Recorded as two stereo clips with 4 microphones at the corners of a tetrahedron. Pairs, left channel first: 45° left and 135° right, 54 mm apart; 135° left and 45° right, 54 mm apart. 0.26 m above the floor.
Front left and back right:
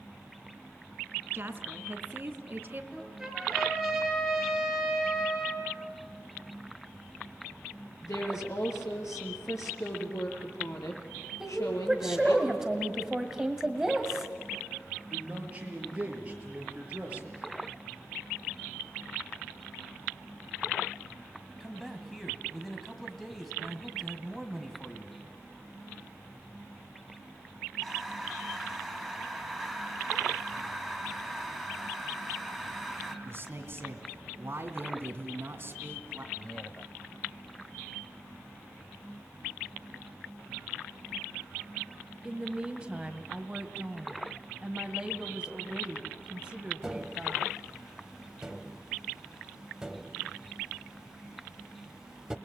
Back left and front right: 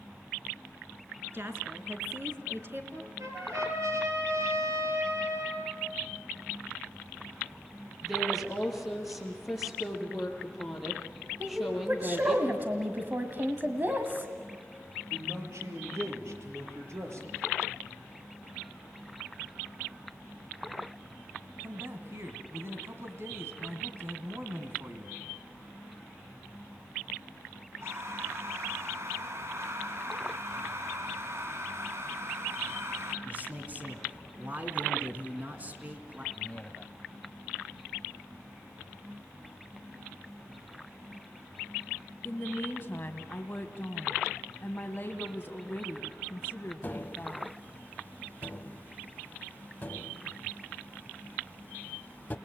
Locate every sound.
1.3 s a woman speaking: 90° right, 3 m
2.9 s a trumpet: 50° right, 5.5 m
8.0 s a woman speaking: 40° left, 6 m
11.4 s a woman speaking: 60° right, 1.8 m
15.1 s a man speaking: 70° right, 6 m
21.6 s a man speaking: 45° right, 2.5 m
27.8 s breathing: 45° right, 2.5 m
33.2 s a man speaking: 100° right, 2.5 m
36.4 s a man speaking: 95° left, 1.0 m
42.2 s a woman speaking: 160° left, 1.6 m
46.8 s tapping: 155° left, 0.7 m